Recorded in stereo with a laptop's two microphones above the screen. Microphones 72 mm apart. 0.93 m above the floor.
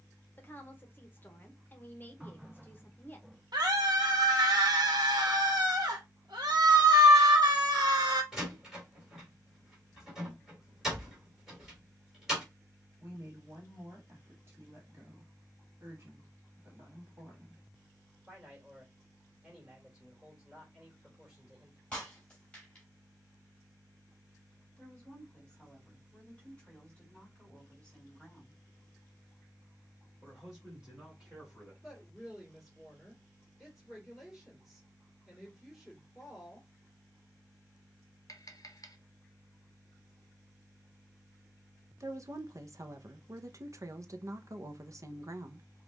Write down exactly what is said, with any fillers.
The calm will succeed storm, and we may be able to do something new. We made one more effort to let go. Urgent, but not important. Finite, or any magnitude, holds not any proportion to infinite. There was one place, however, where the two trails did not go over the same ground. But her husband did not care for that. But really, Miss Warner, it's regulations. And if you should fall... There was one place, however, where the two trails did not go over the same ground.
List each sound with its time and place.
0.4 s a woman speaking: 30° left (ahead or behind), 1.0 m
2.2 s a running tap: 5° right (ahead or behind), 0.7 m
3.5 s a scream: 70° right (ahead or behind), 1.1 m
8.3 s a door slam: 5° right (ahead or behind), 3 m
13.0 s a woman speaking: 30° right (ahead or behind), 1.8 m
18.3 s a man speaking: 5° right (ahead or behind), 3 m
21.9 s breaking glass: 10° left (ahead or behind), 3 m
24.8 s a woman speaking: 15° left (ahead or behind), 3 m
30.2 s a man speaking: 10° right (ahead or behind), 2.5 m
31.8 s a woman speaking: 5° right (ahead or behind), 3 m
38.3 s tapping: 55° left (ahead or behind), 0.7 m
42.0 s a woman speaking: 50° right (ahead or behind), 0.7 m